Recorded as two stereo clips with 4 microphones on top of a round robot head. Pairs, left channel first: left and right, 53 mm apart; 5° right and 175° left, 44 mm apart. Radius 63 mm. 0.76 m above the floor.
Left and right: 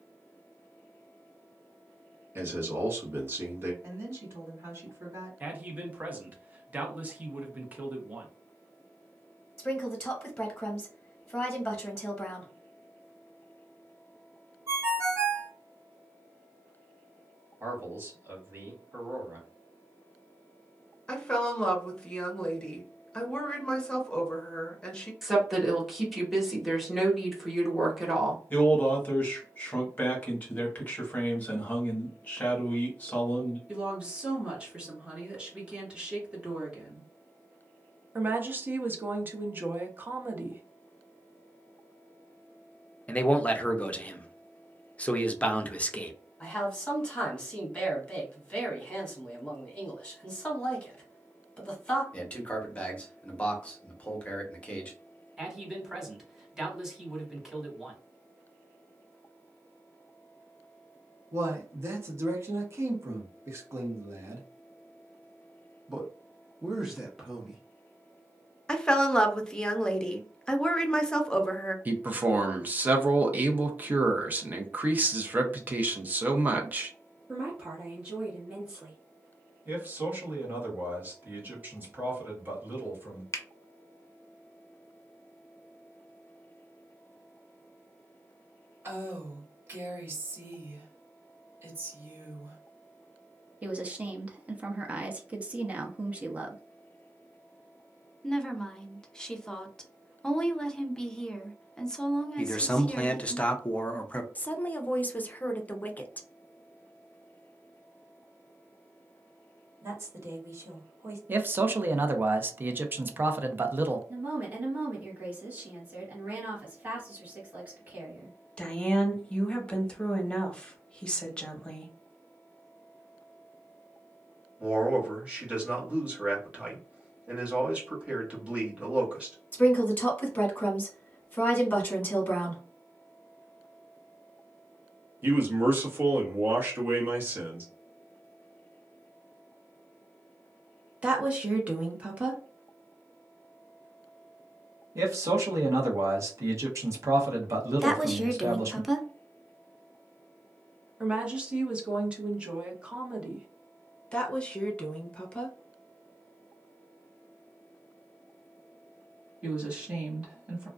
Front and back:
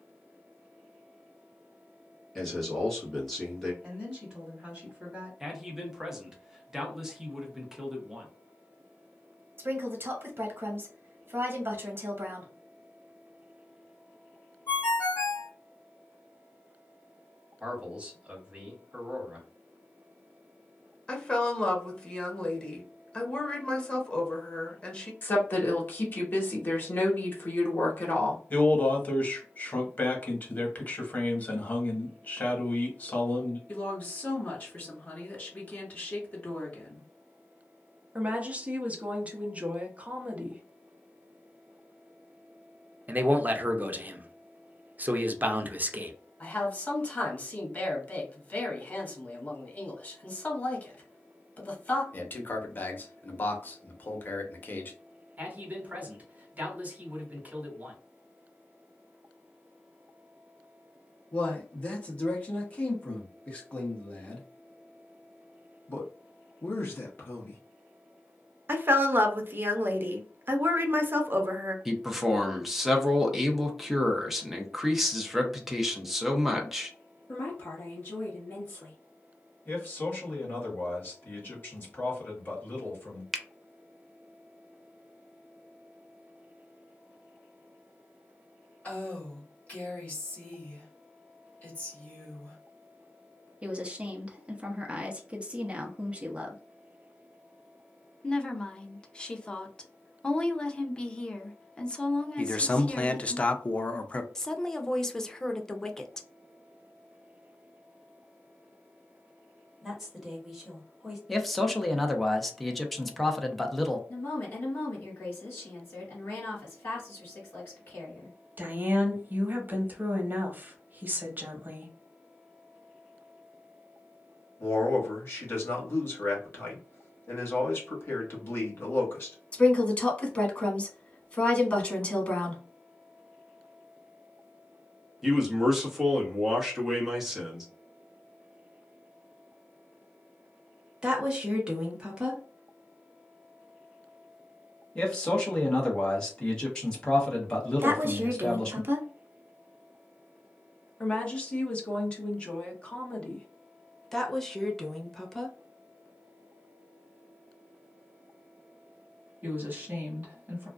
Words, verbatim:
As has also been seen, that... And then she told him how she'd forgot. Had he been present, doubtless he would have been killed at once. Sprinkle the top with breadcrumbs, fried in butter until brown. Marvels of the Aurora. I fell in love with the young lady. I worried myself over her, and she... Except that it'll keep you busy. There's no need for you to work at all. The old authors sh shrunk back into their picture frames and hung in shadowy, solemn... She longed so much for some honey that she began to shake the door again. Her Majesty was going to enjoy a comedy. And they won't let her go to him, so he is bound to escape. I have sometimes seen bear baked very handsomely among the English, and some like it. But the thought... They had two carpet bags, and a box, and a pole parrot, and a cage. Had he been present, doubtless he would have been killed at once. Why, that's the direction I came from, exclaimed the lad. But where's that pony? I fell in love with the young lady. I worried myself over her. He performed several able cures and increased his reputation so much. For my part, I enjoyed immensely. If socially and otherwise, the Egyptians profited but little from... Oh, Gary C. It's you. He was ashamed, and from her eyes he could see now whom she loved. Never mind, she thought. Only let him be here, and so long as... Either some plan to stop war or prep... Suddenly a voice was heard at the wicket. That's the day we shall hoist... If socially and otherwise, the Egyptians profited but little... In a moment, in a moment, your graces, she answered, and ran off as fast as her six legs could carry her. Diane, you have been through enough, he said gently. Moreover, she does not lose her appetite, and is always prepared to bleed a locust. Sprinkle the top with breadcrumbs, fried in butter until brown. He was merciful and washed away my sins. That was your doing, Papa? If socially and otherwise, the Egyptians profited but little that from was the your establishment. Doing, Papa? Her Majesty was going to enjoy a comedy. That was your doing, Papa? He was ashamed, and from...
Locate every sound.
2.4 s a man speaking: 85° right, 1.0 m
3.8 s a woman speaking: 105° right, 1.4 m
5.4 s a man speaking: 120° right, 0.8 m
9.6 s a woman speaking: 165° left, 1.1 m
14.7 s a ringtone: 45° right, 1.5 m
17.6 s a man speaking: 120° right, 1.7 m
21.1 s a woman speaking: 35° left, 1.0 m
25.2 s a woman speaking: straight ahead, 1.2 m
28.5 s a man speaking: 35° left, 1.1 m
33.7 s a woman speaking: 30° right, 1.3 m
38.1 s a woman speaking: 135° right, 0.8 m
43.1 s a man speaking: 145° left, 0.5 m
46.4 s a man speaking: 25° left, 1.4 m
52.1 s a man speaking: 30° left, 0.9 m
55.4 s a man speaking: 165° right, 1.4 m
61.3 s a man speaking: 60° right, 1.0 m
65.9 s a man speaking: 10° right, 0.7 m
68.7 s a woman speaking: 165° left, 0.7 m
71.8 s a man speaking: 105° right, 0.6 m
77.3 s a woman speaking: 30° right, 0.9 m
79.7 s a man speaking: 40° right, 1.7 m
83.3 s a finger snap: 85° left, 0.5 m
88.8 s a woman speaking: 55° right, 1.4 m
93.6 s a woman speaking: 140° right, 0.7 m
98.2 s a woman speaking: 35° left, 0.6 m
102.4 s a man speaking: 40° left, 0.5 m
104.3 s a woman speaking: 65° left, 0.6 m
109.8 s a woman speaking: 100° right, 1.3 m
111.3 s a man speaking: 95° right, 0.6 m
114.1 s a woman speaking: 40° right, 1.6 m
118.6 s a woman speaking: 155° left, 1.0 m
124.6 s a man speaking: 25° right, 1.2 m
129.5 s a woman speaking: 40° left, 1.3 m
135.2 s a man speaking: 100° right, 1.1 m
141.0 s a woman speaking: 135° right, 0.8 m
144.9 s a man speaking: 75° right, 0.8 m
147.8 s a woman speaking: straight behind, 0.7 m
151.0 s a woman speaking: 40° right, 0.9 m
154.1 s a woman speaking: 70° left, 0.9 m
159.4 s a woman speaking: 155° right, 1.2 m